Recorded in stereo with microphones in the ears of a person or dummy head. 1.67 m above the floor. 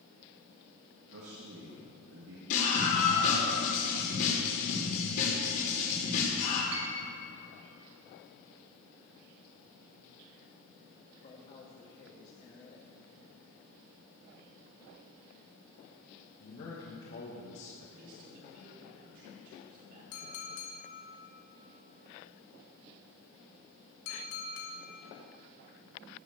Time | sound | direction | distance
1.1 | a man speaking | 75° right (ahead or behind) | 2 m
2.5 | a scream | 65° left (ahead or behind) | 4 m
6.7 | a piano | 60° right (ahead or behind) | 2 m
11.2 | a man speaking | 35° left (ahead or behind) | 2.5 m
16.4 | a man speaking | 55° left (ahead or behind) | 2 m
17.9 | a man speaking | 50° right (ahead or behind) | 4 m
20.1 | a clink | 70° left (ahead or behind) | 1.8 m